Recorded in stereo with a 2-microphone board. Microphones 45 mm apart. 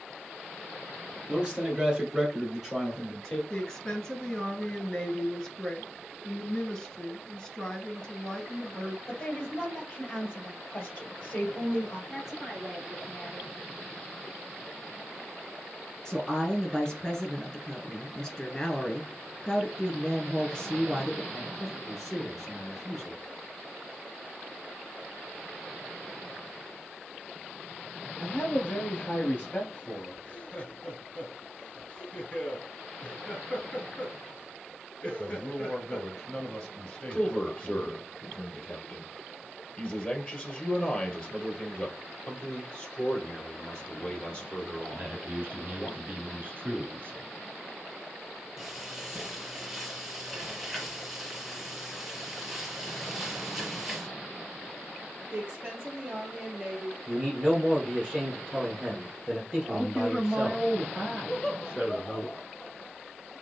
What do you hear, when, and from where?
1.3 s a man speaking: 25° right (ahead or behind), 2.5 m; by 3.4 s 5° left (ahead or behind), 1.7 m
3.5 s a woman speaking: 15° left (ahead or behind), 1.3 m
9.1 s a woman speaking: 20° left (ahead or behind), 2.5 m
12.1 s a woman speaking: 5° right (ahead or behind), 2.5 m
16.1 s a woman speaking: 10° left (ahead or behind), 1.5 m
21.3 s a man speaking: 5° left (ahead or behind), 3 m
28.2 s a man speaking: 25° left (ahead or behind), 2 m
30.1 s laughter: 25° left (ahead or behind), 1.8 m
35.2 s a man speaking: 10° left (ahead or behind), 1.1 m
37.1 s a man speaking: 15° left (ahead or behind), 2.5 m
42.3 s a man speaking: 20° left (ahead or behind), 2.5 m
44.9 s a man speaking: 45° right (ahead or behind), 2.5 m
48.6 s frying: 10° right (ahead or behind), 2.5 m
55.3 s a woman speaking: 25° right (ahead or behind), 1.9 m
57.1 s a man speaking: 20° right (ahead or behind), 1.5 m
59.6 s a man speaking: 20° right (ahead or behind), 1.2 m
61.3 s laughter: 25° left (ahead or behind), 3 m